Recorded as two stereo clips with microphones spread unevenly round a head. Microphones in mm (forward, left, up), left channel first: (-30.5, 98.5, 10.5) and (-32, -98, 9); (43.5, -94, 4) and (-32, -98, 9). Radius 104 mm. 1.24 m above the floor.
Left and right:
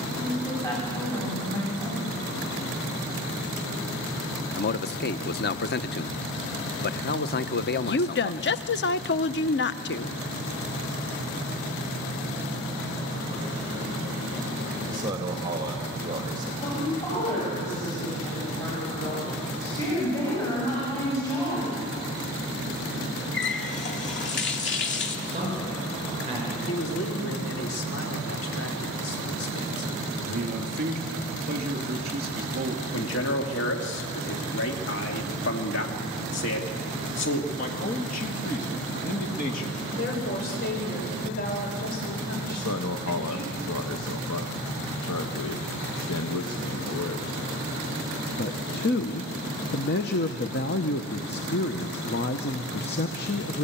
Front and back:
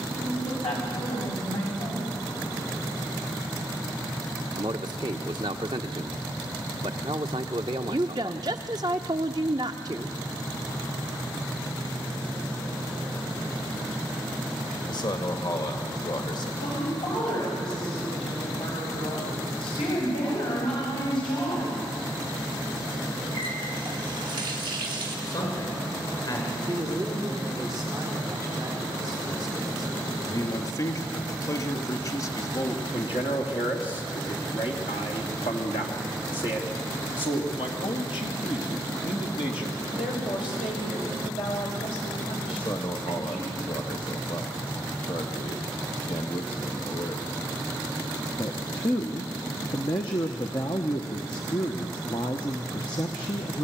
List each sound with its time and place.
0.2 s a woman speaking: 10° left, 8.5 m
4.5 s a man speaking: 130° left, 0.9 m
7.8 s a woman speaking: 120° left, 0.8 m
14.8 s a man speaking: 20° right, 2 m
16.6 s a woman speaking: 10° left, 6 m
23.3 s a running tap: 120° left, 2 m
25.3 s a man speaking: 30° right, 5 m
26.7 s a man speaking: 105° left, 4 m
30.3 s a man speaking: 40° right, 2 m
32.9 s a man speaking: 50° left, 2 m
37.6 s a man speaking: 35° left, 2 m
39.9 s a woman speaking: 40° left, 5.5 m
42.5 s a man speaking: 65° left, 1.0 m
48.4 s a man speaking: 50° left, 0.8 m